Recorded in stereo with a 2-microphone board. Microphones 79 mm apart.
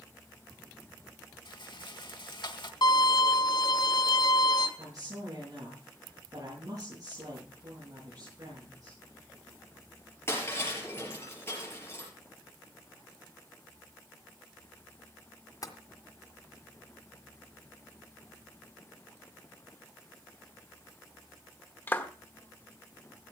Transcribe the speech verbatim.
I'm silly enough, but I mustn't slay poor mother's friends.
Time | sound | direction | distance
1.4 | a rattle | 65° left (ahead or behind) | 1.6 m
2.8 | a violin | 60° left (ahead or behind) | 2 m
4.8 | a woman speaking | 50° right (ahead or behind) | 8.5 m
10.3 | breaking glass | 30° left (ahead or behind) | 6 m
15.6 | tapping | 50° left (ahead or behind) | 1.7 m
21.9 | a clap | 25° left (ahead or behind) | 1.3 m